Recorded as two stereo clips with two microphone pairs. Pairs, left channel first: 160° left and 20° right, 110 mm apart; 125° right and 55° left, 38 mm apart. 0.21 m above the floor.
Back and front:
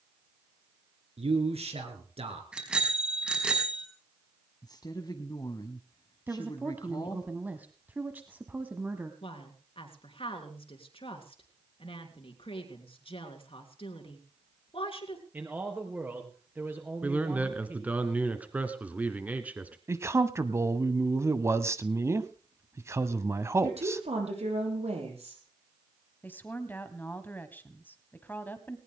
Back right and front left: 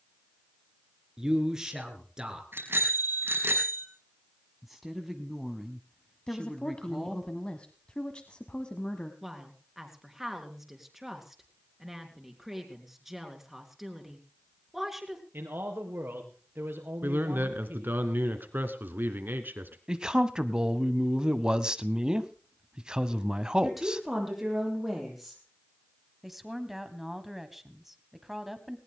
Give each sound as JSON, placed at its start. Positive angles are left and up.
{"t": 1.2, "sound": "a man speaking", "azimuth_deg": -20, "distance_m": 2.5}
{"t": 2.5, "sound": "a bicycle bell", "azimuth_deg": 55, "distance_m": 5.5}
{"t": 4.6, "sound": "a woman speaking", "azimuth_deg": 140, "distance_m": 1.3}
{"t": 6.3, "sound": "a woman speaking", "azimuth_deg": -85, "distance_m": 1.3}
{"t": 9.2, "sound": "a woman speaking", "azimuth_deg": 135, "distance_m": 3.5}
{"t": 15.3, "sound": "a man speaking", "azimuth_deg": 50, "distance_m": 4.0}
{"t": 17.0, "sound": "a man speaking", "azimuth_deg": 50, "distance_m": 2.0}
{"t": 19.9, "sound": "a man speaking", "azimuth_deg": 10, "distance_m": 1.1}
{"t": 23.6, "sound": "a woman speaking", "azimuth_deg": -30, "distance_m": 6.5}
{"t": 26.2, "sound": "a woman speaking", "azimuth_deg": 125, "distance_m": 1.5}